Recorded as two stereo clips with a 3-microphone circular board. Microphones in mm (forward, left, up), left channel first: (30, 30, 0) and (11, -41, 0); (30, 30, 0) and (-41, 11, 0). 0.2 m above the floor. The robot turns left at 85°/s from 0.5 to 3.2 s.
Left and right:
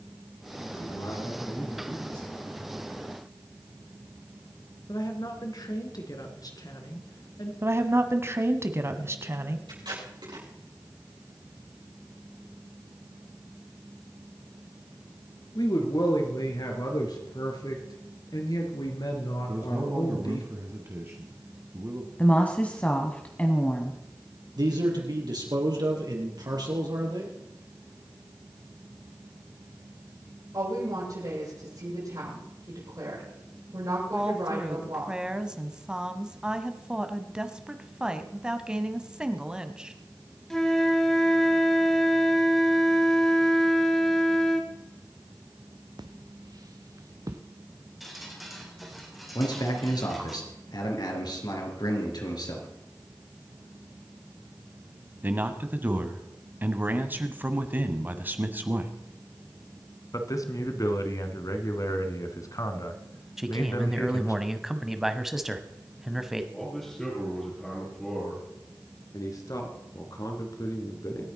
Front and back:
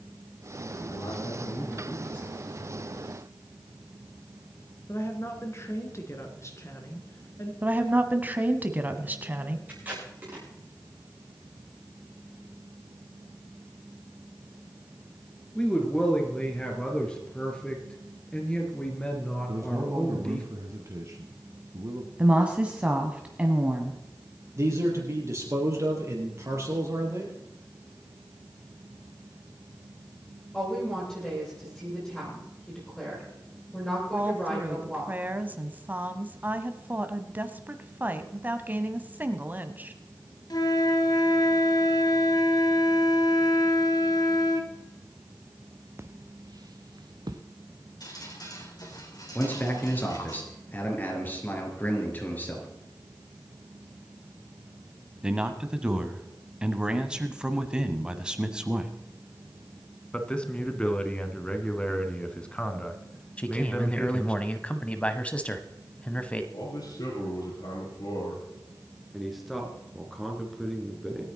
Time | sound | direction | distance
0.8 | a man speaking | 75° left | 5.5 m
4.9 | a woman speaking | 60° left | 2.5 m
7.6 | a woman speaking | 115° right | 1.4 m
9.7 | tape being pulled | 100° right | 7 m
15.6 | a man speaking | 90° left | 3.5 m
19.5 | a man speaking | 150° right | 1.6 m
22.2 | a woman speaking | 130° left | 1.3 m
24.6 | a man speaking | 120° right | 4.5 m
30.5 | a woman speaking | 70° right | 8 m
34.1 | a woman speaking | 165° right | 1.1 m
40.5 | a flute | 10° right | 1.4 m
46.0 | footsteps | 115° right | 0.6 m
48.0 | dripping | 15° right | 3.5 m
49.4 | a man speaking | 75° left | 3.5 m
55.2 | a man speaking | 105° right | 1.3 m
60.1 | a man speaking | 85° left | 1.6 m
63.4 | a man speaking | 25° right | 1.0 m
66.5 | a man speaking | 5° right | 4.5 m
69.1 | a man speaking | 105° left | 2.5 m